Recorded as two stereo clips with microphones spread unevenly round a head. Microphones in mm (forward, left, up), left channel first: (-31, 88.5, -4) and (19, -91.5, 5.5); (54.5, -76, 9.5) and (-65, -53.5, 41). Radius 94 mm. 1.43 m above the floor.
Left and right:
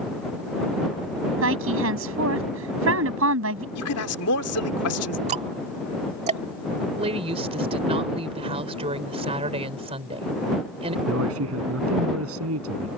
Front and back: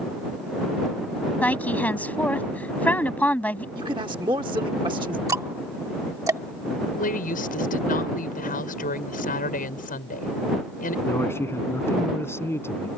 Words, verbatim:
like he henceforth frowned upon by the... You can ask more silly questions. Lady Eustace did not leave the house during the Saturday and Sunday. And though she had nothing more to say to them,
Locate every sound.
1.4 s a woman speaking: 90° right
3.8 s a man speaking: 105° left
5.3 s ticking: 130° right
7.0 s a woman speaking: 15° right
11.1 s a man speaking: 80° right